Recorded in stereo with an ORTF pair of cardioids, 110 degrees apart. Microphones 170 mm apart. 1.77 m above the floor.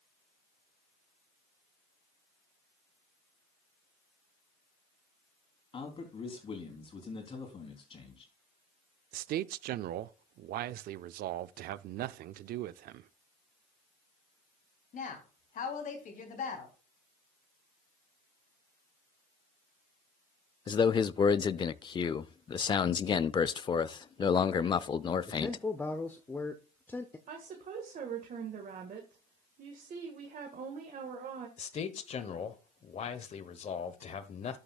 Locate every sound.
5.7 s a man speaking: 30° left, 3.5 m
9.1 s a man speaking: 65° right, 0.5 m
14.9 s a woman speaking: 50° left, 3.5 m
20.7 s a man speaking: 25° left, 0.5 m
25.3 s a man speaking: 10° left, 0.7 m
27.3 s a woman speaking: 55° right, 1.8 m
31.6 s a man speaking: 40° left, 1.1 m